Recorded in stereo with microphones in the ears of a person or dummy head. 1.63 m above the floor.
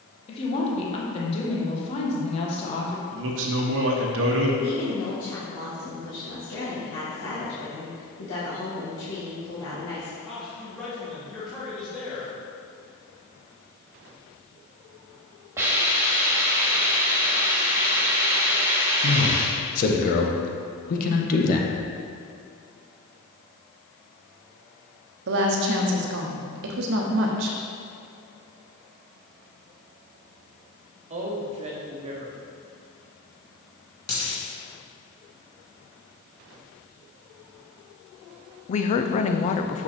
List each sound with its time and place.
0.3 s a woman speaking: 35° left (ahead or behind), 1.3 m
3.1 s a man speaking: 75° right (ahead or behind), 1.0 m
4.6 s a woman speaking: 65° left (ahead or behind), 1.7 m
10.2 s a man speaking: 5° left (ahead or behind), 2.5 m
15.6 s a hiss: 20° right (ahead or behind), 1.7 m
19.0 s a man speaking: 50° left (ahead or behind), 1.2 m
25.3 s a woman speaking: 75° right (ahead or behind), 0.9 m
31.1 s a man speaking: 40° right (ahead or behind), 1.1 m
34.1 s a dropped coin: 20° left (ahead or behind), 2.5 m
38.7 s a woman speaking: 35° left (ahead or behind), 0.6 m